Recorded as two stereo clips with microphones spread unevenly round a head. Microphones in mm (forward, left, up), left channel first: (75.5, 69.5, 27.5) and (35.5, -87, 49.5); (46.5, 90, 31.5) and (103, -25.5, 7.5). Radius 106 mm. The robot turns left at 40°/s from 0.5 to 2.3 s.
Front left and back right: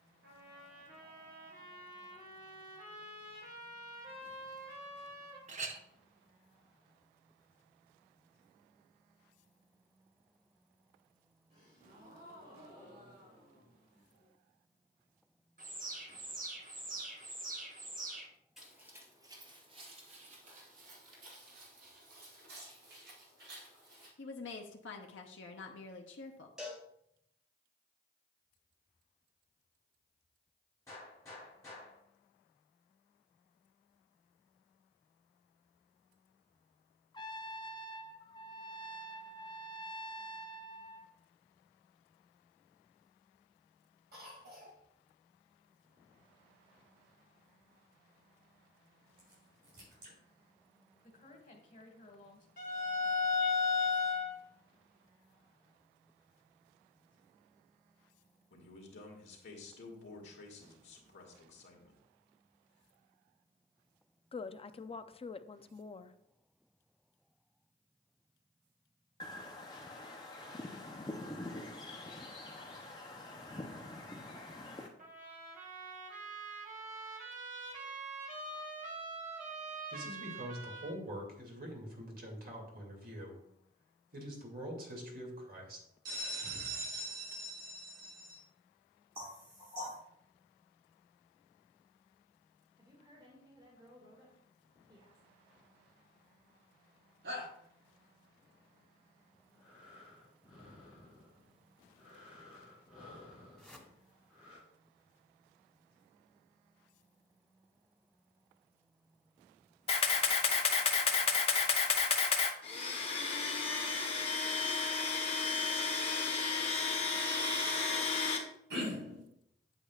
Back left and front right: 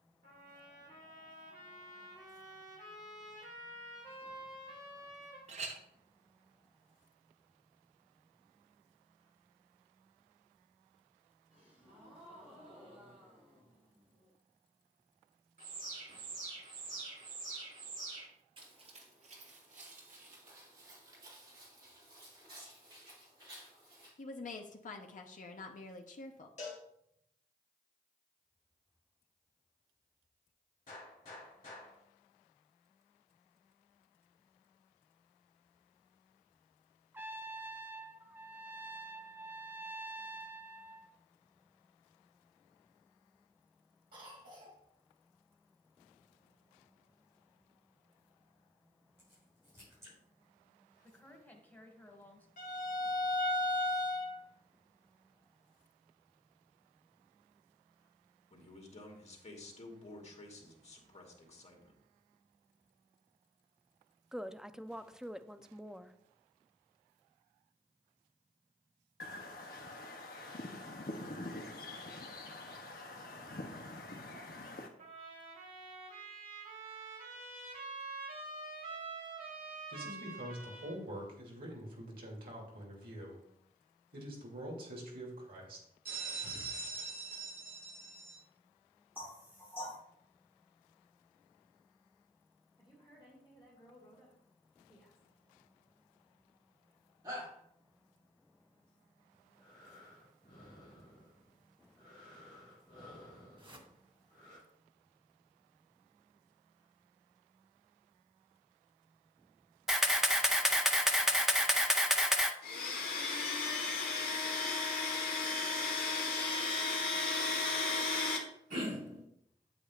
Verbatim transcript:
He was amazed to find the cashier not merely cheerful. The current had carried her along. When he was done, his face still bore traces of suppressed excitement. Good, I can walk through it once more. This is because the whole work is written from the Gentile point of view. It is the world's history of Christ.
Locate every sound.
0.2 s a trumpet: 105° right, 3.5 m; by 5.4 s 175° right, 3.5 m
5.5 s a clink: 110° right, 0.5 m
11.5 s a gasp: 155° right, 4 m
15.6 s an alarm: 70° right, 2 m
18.6 s footsteps: 25° right, 1.8 m; by 24.1 s 110° right, 5.5 m
24.2 s a woman speaking: 100° left, 0.8 m
26.6 s a cowbell: 170° left, 1.2 m
30.9 s a gunshot: 155° left, 2.5 m
37.1 s a trumpet: 10° left, 0.7 m
44.1 s a cough: 80° right, 2.5 m
49.2 s a crack: 145° right, 4.5 m
51.0 s a woman speaking: 40° left, 1.7 m
52.6 s a violin: 125° left, 2 m
58.5 s a man speaking: 85° left, 2 m
64.3 s a woman speaking: 20° left, 0.6 m
69.2 s a bird: 150° left, 0.7 m
75.0 s a trumpet: 65° right, 2.5 m
79.9 s a man speaking: 80° right, 2.5 m
86.0 s a bell: 115° right, 2 m
89.2 s knocking: 165° right, 2.5 m
92.8 s a woman speaking: 175° right, 2 m
97.2 s a shout: 135° right, 4.5 m
99.3 s breathing: 170° left, 2.5 m
103.6 s a whoosh: 15° right, 1.9 m
109.9 s a camera shutter: 35° left, 0.7 m
112.6 s a blender: 135° left, 1.3 m
118.7 s throat clearing: 105° right, 4.5 m